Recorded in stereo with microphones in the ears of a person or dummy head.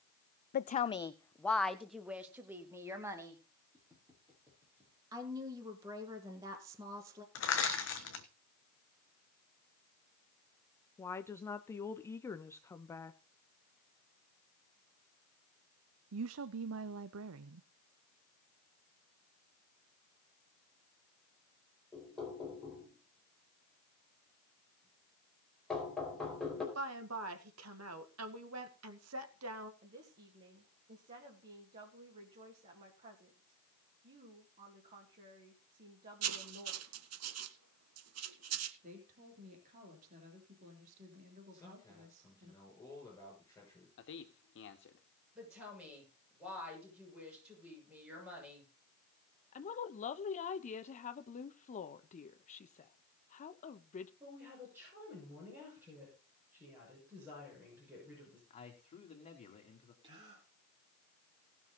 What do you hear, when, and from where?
0.5 s a woman speaking: 45° left (ahead or behind), 0.6 m; by 3.4 s 20° right (ahead or behind), 2.5 m
3.7 s footsteps: 15° right (ahead or behind), 8 m
5.1 s a woman speaking: 15° right (ahead or behind), 1.8 m
7.3 s crushing: 70° left (ahead or behind), 1.1 m
11.0 s a woman speaking: 10° left (ahead or behind), 0.6 m
16.1 s a woman speaking: 80° right, 0.5 m
21.9 s knocking: 5° left (ahead or behind), 4 m
26.8 s a woman speaking: 85° right, 1.8 m
29.8 s a woman speaking: 45° right (ahead or behind), 2.5 m
36.2 s writing: 80° right, 1.4 m
38.8 s a woman speaking: 40° right (ahead or behind), 3.5 m
41.5 s a man speaking: 20° left (ahead or behind), 6.5 m
44.0 s a man speaking: 65° left (ahead or behind), 1.8 m
45.4 s a woman speaking: 5° right (ahead or behind), 6.5 m
49.5 s a woman speaking: 45° left (ahead or behind), 1.1 m
54.2 s a woman speaking: 10° right (ahead or behind), 5.5 m
58.5 s a man speaking: 35° left (ahead or behind), 3 m
60.0 s a gasp: 30° right (ahead or behind), 2 m